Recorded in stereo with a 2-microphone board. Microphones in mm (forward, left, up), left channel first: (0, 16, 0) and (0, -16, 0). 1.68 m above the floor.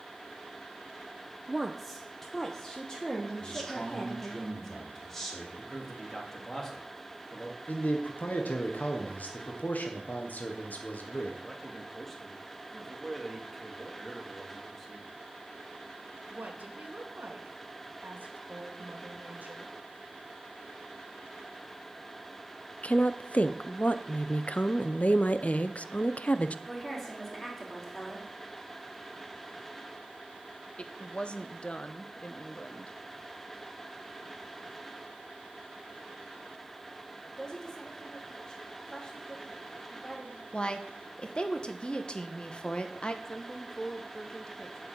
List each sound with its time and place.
1.5 s a woman speaking: 15° right (ahead or behind), 0.7 m; by 4.4 s 35° left (ahead or behind), 1.9 m
3.4 s a man speaking: 15° left (ahead or behind), 3.5 m
5.6 s a man speaking: 10° left (ahead or behind), 2.5 m
7.7 s a man speaking: 65° left (ahead or behind), 1.5 m
11.4 s a man speaking: 10° left (ahead or behind), 2 m
16.3 s a woman speaking: 70° right (ahead or behind), 1.9 m
22.8 s a woman speaking: 45° left (ahead or behind), 0.6 m
26.6 s a woman speaking: 10° left (ahead or behind), 4 m
30.8 s a woman speaking: 35° left (ahead or behind), 0.6 m
37.4 s a woman speaking: 25° left (ahead or behind), 3 m
40.5 s a woman speaking: 35° left (ahead or behind), 1.2 m
43.2 s a woman speaking: 20° left (ahead or behind), 0.8 m